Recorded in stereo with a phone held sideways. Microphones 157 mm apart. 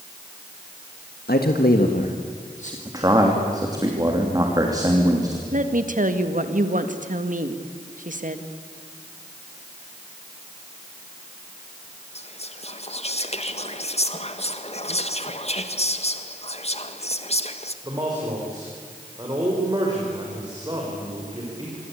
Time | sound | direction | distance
1.3 | a man speaking | 85° left | 1.7 m
2.9 | a man speaking | 25° right (ahead or behind) | 3 m
5.5 | a woman speaking | 55° right (ahead or behind) | 1.8 m
12.2 | whispering | 40° left (ahead or behind) | 1.8 m
17.8 | a man speaking | 25° right (ahead or behind) | 5 m